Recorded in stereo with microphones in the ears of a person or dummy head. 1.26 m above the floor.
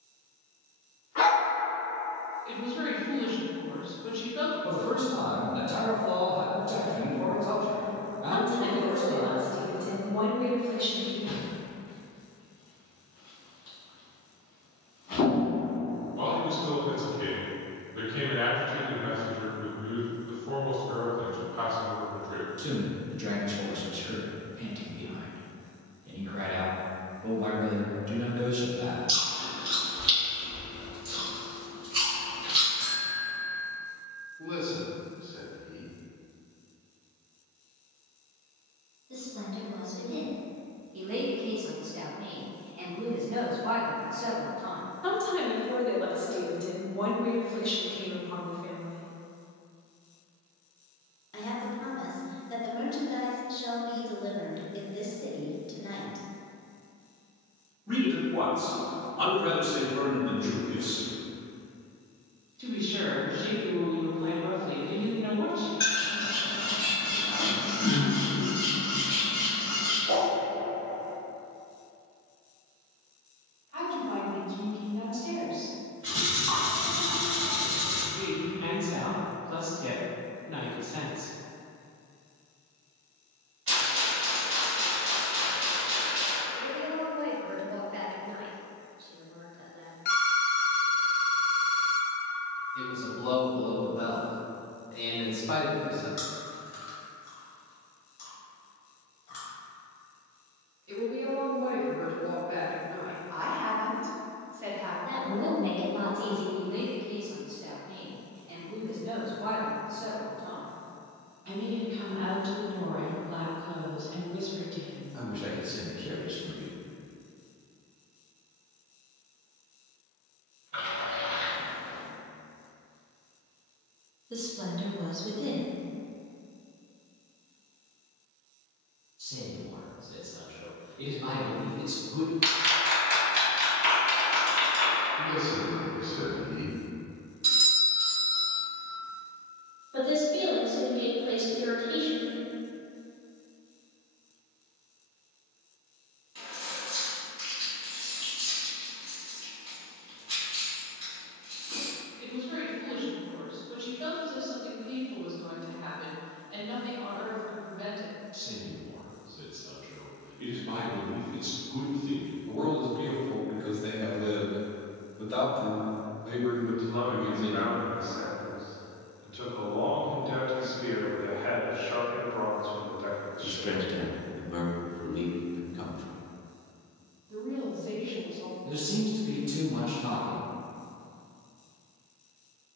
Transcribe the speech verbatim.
It was very foolish, of course, but she felt it For the was. first time, a Direflaw had protection for its offspring. And for the first time... Unbelievable, Steventon. One weird affliction leading to... While he was still intoxicating, there came an agitated messenger with news that the foremost Earthlings were passing over Madrid. Soon, the dragon's voice was heard, panting behind. And he cried out, "Oh, my brother, do not go so fast." "Listen," said he. The splendor was within. He laid the case on the stout knee and blew his nose violently several times. Some time before they left Steventon, one great affliction came upon the family. "I have the promise that the merchandise shall be delivered in this city tonight." "Read it at once. I would rather say Vernon than Julius." To be sure, she only replied roughly, but he didn't know what she meant. How'd you find things when you came downstairs? eighty hands down, plus tip, ninety cents. "It'll be a long way for her to walk back at night," she remarked at last. It was a blow below the belt, and in spite of himself... "It will be a long way for her to walk back at night." "I haven't," said Hal. "That will make it lots easier." He laid the case on the stout knee and blew his nose violently several times. Emmy had come out to the door in her black clothes and whispered to him, "I wish I could send a carriage for you." The splendor was within. "Senor," said Sancho, "it is my belief it's good..." "Listen," said he. But this feeling soon gave place to irritation. It was very foolish, of course, but she felt as if something painful was going to happen, and nothing on earth could prevent it. "Senor," said Sancho, "it is my belief it's a good thing. The world is beautiful because they have lived. Without them, labor would slowly unbound his sandals, and took a long and doughty spear with a head of sharpened bronze from the deck of the ship. He stretched out and murmured relief and comfort. The realization was all... There seems to be too much talking.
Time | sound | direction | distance
1.1 | a dog barking | 35° left (ahead or behind) | 1.3 m
2.5 | a woman speaking | 15° left (ahead or behind) | 0.6 m
4.6 | a man speaking | 15° right (ahead or behind) | 0.6 m
8.3 | a woman speaking | 20° right (ahead or behind) | 0.8 m
11.3 | a whoosh | 50° left (ahead or behind) | 0.9 m
16.1 | a man speaking | 60° right (ahead or behind) | 1.1 m
22.6 | a man speaking | 40° right (ahead or behind) | 0.6 m
29.1 | chewing | 35° right (ahead or behind) | 0.9 m
32.8 | a buzzer | 35° right (ahead or behind) | 0.8 m
34.4 | a man speaking | 15° right (ahead or behind) | 0.8 m
39.1 | a woman speaking | 40° right (ahead or behind) | 1.4 m
40.9 | a woman speaking | 40° right (ahead or behind) | 0.6 m
45.0 | a woman speaking | 5° left (ahead or behind) | 0.7 m
51.3 | a woman speaking | 25° left (ahead or behind) | 0.6 m
57.9 | a man speaking | 30° right (ahead or behind) | 1.1 m
62.6 | a woman speaking | 15° right (ahead or behind) | 0.7 m
65.8 | a bird | 25° left (ahead or behind) | 1.0 m
70.1 | a whoosh | 60° right (ahead or behind) | 1.4 m
73.7 | a woman speaking | 45° right (ahead or behind) | 1.5 m
76.0 | cutlery clinking | 65° right (ahead or behind) | 1.3 m
78.1 | a woman speaking | 70° right (ahead or behind) | 0.8 m
83.7 | a rattle | 55° right (ahead or behind) | 1.5 m
86.5 | a woman speaking | 50° right (ahead or behind) | 0.5 m
90.0 | a phone ringing | 60° left (ahead or behind) | 0.7 m
92.8 | a man speaking | 55° left (ahead or behind) | 0.8 m
96.2 | chewing | 40° left (ahead or behind) | 0.7 m
100.9 | a woman speaking | 70° right (ahead or behind) | 1.3 m
103.3 | a woman speaking | 15° right (ahead or behind) | 0.6 m
105.0 | a woman speaking | 65° right (ahead or behind) | 1.2 m
106.5 | a woman speaking | 35° right (ahead or behind) | 1.0 m
111.5 | a woman speaking | 45° right (ahead or behind) | 1.5 m
115.1 | a man speaking | 5° right (ahead or behind) | 0.5 m
120.7 | a splash | 45° right (ahead or behind) | 1.6 m
124.3 | a woman speaking | 20° right (ahead or behind) | 0.5 m
129.2 | a man speaking | 65° right (ahead or behind) | 1.0 m
132.4 | a clap | 60° right (ahead or behind) | 1.5 m
135.2 | a man speaking | 80° right | 1.0 m
137.4 | a doorbell | 30° right (ahead or behind) | 1.0 m
139.9 | a woman speaking | 65° right (ahead or behind) | 1.5 m
146.3 | keys jangling | 25° right (ahead or behind) | 1.2 m
152.2 | a woman speaking | 30° right (ahead or behind) | 0.9 m
158.3 | a man speaking | 40° right (ahead or behind) | 0.6 m
162.5 | a man speaking | 15° left (ahead or behind) | 0.9 m
166.7 | a man speaking | 55° right (ahead or behind) | 1.1 m
173.4 | a man speaking | 35° left (ahead or behind) | 0.5 m
177.3 | a woman speaking | 20° right (ahead or behind) | 1.0 m
178.6 | a man speaking | 50° right (ahead or behind) | 0.5 m